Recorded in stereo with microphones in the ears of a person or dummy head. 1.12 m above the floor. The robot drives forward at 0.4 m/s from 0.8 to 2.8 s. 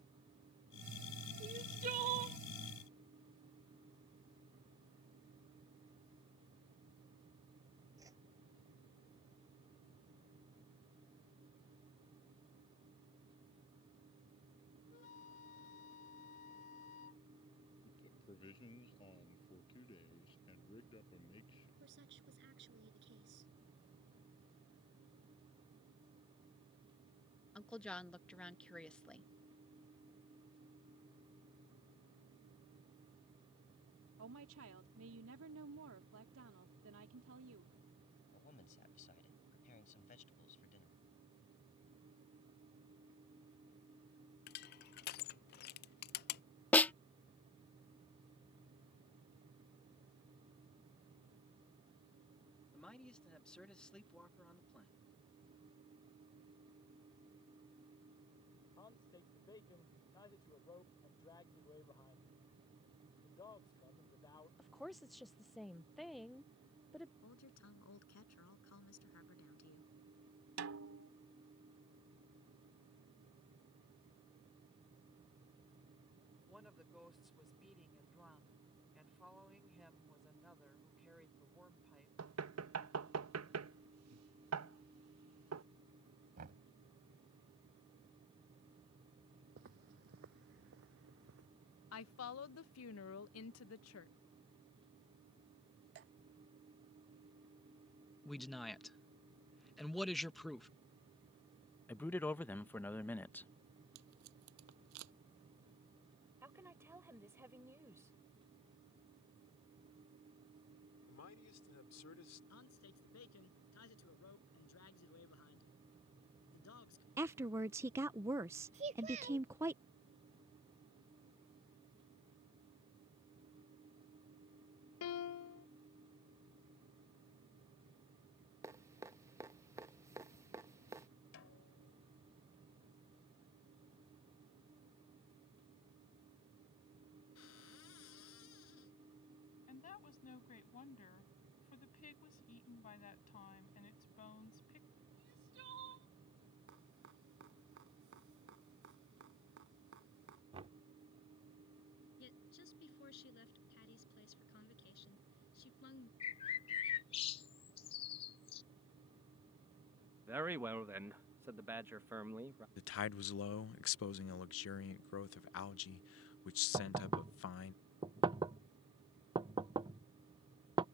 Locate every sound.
1.4 s crying: 45° right (ahead or behind); by 2.4 s 50° right (ahead or behind)
8.0 s a whoosh: 20° right (ahead or behind)
14.9 s a flute: 40° left (ahead or behind)
17.9 s a man speaking: 25° left (ahead or behind)
21.8 s a woman speaking: 65° right (ahead or behind)
27.6 s a woman speaking: 5° left (ahead or behind)
34.2 s a woman speaking: 75° right (ahead or behind)
38.3 s a man speaking: 40° left (ahead or behind)
44.5 s crushing: 50° left (ahead or behind)
46.7 s a snare drum: 5° left (ahead or behind)
52.7 s a man speaking: 5° left (ahead or behind)
58.8 s a man speaking: 20° left (ahead or behind)
64.6 s a woman speaking: centre (ahead or behind)
67.2 s a woman speaking: 80° left
70.6 s a snare drum: 75° right (ahead or behind)
76.5 s a woman speaking: 5° right (ahead or behind)
82.2 s knocking: 80° right
86.4 s knocking: 50° right (ahead or behind)
89.6 s footsteps: 40° right (ahead or behind); by 91.5 s 65° right (ahead or behind)
91.9 s a woman speaking: 70° left (ahead or behind)
96.0 s dripping: 45° right (ahead or behind)
98.2 s a man speaking: centre (ahead or behind)
101.9 s a man speaking: 10° left (ahead or behind)
104.0 s tape being pulled: 75° right (ahead or behind)
106.4 s a woman speaking: 15° right (ahead or behind)
111.1 s a man speaking: 80° left
112.5 s a man speaking: 90° left
117.2 s a woman speaking: 15° right (ahead or behind)
118.7 s a child speaking: 40° right (ahead or behind)
125.0 s a piano: 70° left (ahead or behind)
128.6 s dripping: 15° right (ahead or behind)
131.3 s a snare drum: 65° left (ahead or behind)
137.3 s a cupboard door: 80° left
139.7 s a woman speaking: 40° left (ahead or behind)
145.1 s crying: 75° right (ahead or behind)
146.7 s dripping: 65° right (ahead or behind)
150.5 s knocking: 30° right (ahead or behind)
152.2 s a woman speaking: 55° left (ahead or behind)
156.2 s a bird: 30° left (ahead or behind)
160.3 s a man speaking: 10° right (ahead or behind)
162.8 s a man speaking: 70° left (ahead or behind)
166.7 s knocking: 25° right (ahead or behind)